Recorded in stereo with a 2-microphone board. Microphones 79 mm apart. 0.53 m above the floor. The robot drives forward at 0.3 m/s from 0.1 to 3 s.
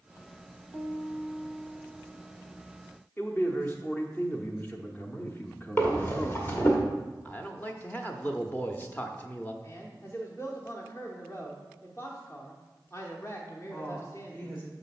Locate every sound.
0.7 s a piano: 15° left (ahead or behind), 1.0 m; by 2.6 s 25° left (ahead or behind), 0.6 m
3.2 s a man speaking: 25° left (ahead or behind), 0.9 m
5.8 s breathing: 30° left (ahead or behind), 1.4 m
7.2 s a man speaking: 25° left (ahead or behind), 0.8 m
9.6 s a man speaking: 40° left (ahead or behind), 1.2 m
13.7 s a woman speaking: 25° left (ahead or behind), 1.6 m